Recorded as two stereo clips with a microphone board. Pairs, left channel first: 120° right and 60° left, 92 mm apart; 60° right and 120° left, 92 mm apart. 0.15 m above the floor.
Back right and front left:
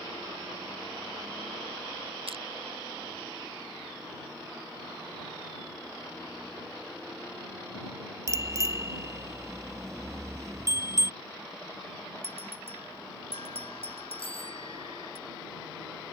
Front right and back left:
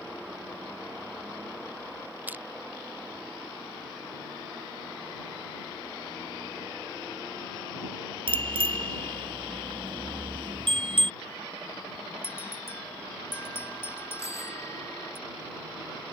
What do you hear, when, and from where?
2.3 s crushing: 50° left
8.3 s a bicycle bell: 115° left
12.2 s a bell: 125° right
14.2 s a bicycle bell: 120° right